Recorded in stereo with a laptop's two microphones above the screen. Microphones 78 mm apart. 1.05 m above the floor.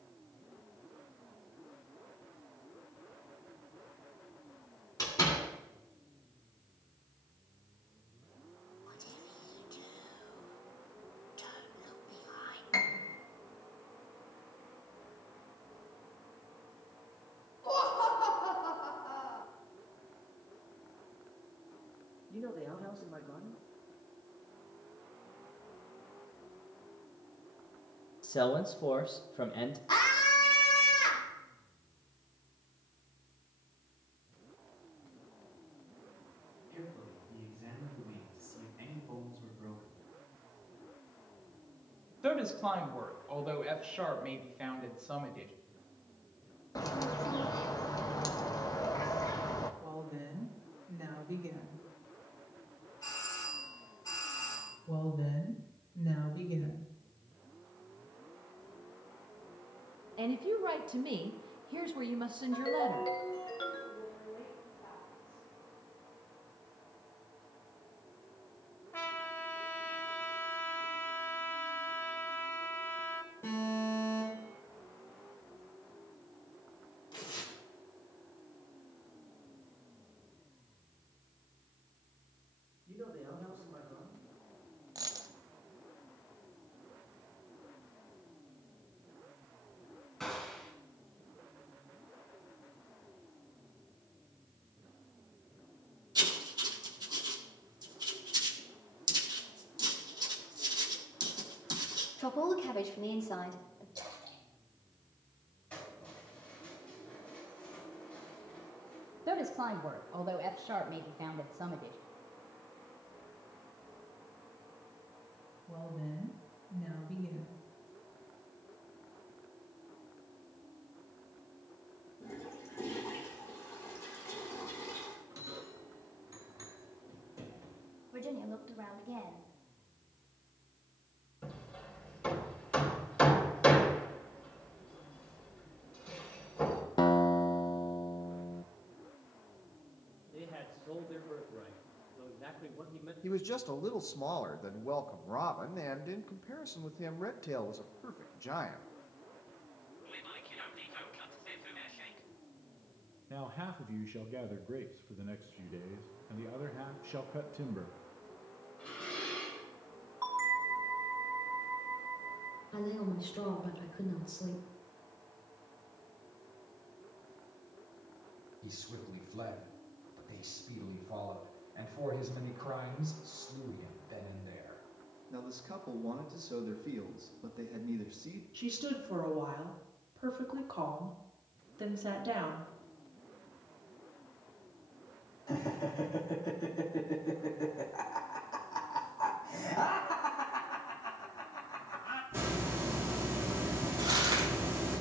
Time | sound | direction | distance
5.0 | a door slam | 50° left (ahead or behind) | 3 m
8.9 | whispering | 60° left (ahead or behind) | 1.0 m
12.7 | a piano | 45° left (ahead or behind) | 1.1 m
17.6 | laughter | 70° left (ahead or behind) | 2 m
22.3 | a man speaking | 5° left (ahead or behind) | 1.4 m
28.2 | a man speaking | 65° left (ahead or behind) | 0.9 m
29.9 | a scream | 80° left | 2 m
36.7 | a man speaking | 35° right (ahead or behind) | 6 m
42.2 | a woman speaking | 15° right (ahead or behind) | 1.2 m
46.8 | a bird | 50° left (ahead or behind) | 0.6 m
49.8 | a woman speaking | 40° right (ahead or behind) | 1.9 m
53.0 | a doorbell | 50° left (ahead or behind) | 2.5 m
54.9 | a woman speaking | 80° left | 3.5 m
60.2 | a woman speaking | 80° right | 1.1 m
62.5 | a ringtone | 75° left (ahead or behind) | 2.0 m
63.8 | a woman speaking | 35° left (ahead or behind) | 2.5 m
68.9 | a trumpet | 30° left (ahead or behind) | 1.2 m
73.4 | an alarm | 30° left (ahead or behind) | 4.5 m
77.1 | tearing paper | 75° left (ahead or behind) | 2.5 m
82.9 | a man speaking | 25° right (ahead or behind) | 3.5 m
85.0 | a dropped coin | 50° right (ahead or behind) | 0.7 m
90.2 | a gunshot | 5° left (ahead or behind) | 1.5 m
96.2 | writing | 60° right (ahead or behind) | 1.3 m
102.2 | a woman speaking | 60° left (ahead or behind) | 2.5 m
104.0 | a splash | 65° right (ahead or behind) | 3.5 m
105.7 | keys jangling | 15° left (ahead or behind) | 4.5 m
109.3 | a woman speaking | 50° right (ahead or behind) | 0.5 m
115.7 | a woman speaking | 10° left (ahead or behind) | 1.3 m
122.2 | a toilet flushing | 35° left (ahead or behind) | 2.5 m
125.3 | a bell | 45° right (ahead or behind) | 1.6 m
128.1 | a woman speaking | 35° right (ahead or behind) | 1.5 m
131.4 | hammering | 15° left (ahead or behind) | 3.5 m
137.0 | a guitar | 70° left (ahead or behind) | 0.5 m
140.3 | a man speaking | 5° left (ahead or behind) | 1.5 m
143.2 | a man speaking | 40° left (ahead or behind) | 0.6 m
150.1 | whispering | 15° left (ahead or behind) | 0.7 m
153.3 | a man speaking | 40° right (ahead or behind) | 0.6 m
158.8 | dishes clattering | 15° left (ahead or behind) | 3.5 m
160.2 | a bell | 45° right (ahead or behind) | 0.9 m
162.7 | a woman speaking | 75° left (ahead or behind) | 3.5 m
168.6 | a man speaking | 75° right (ahead or behind) | 4.5 m
175.3 | a man speaking | 55° right (ahead or behind) | 1.4 m
178.5 | a woman speaking | 80° right | 2.5 m
185.5 | laughter | 60° left (ahead or behind) | 2 m
192.3 | a hiss | 35° right (ahead or behind) | 2 m
194.0 | crumpling | 70° right (ahead or behind) | 4.5 m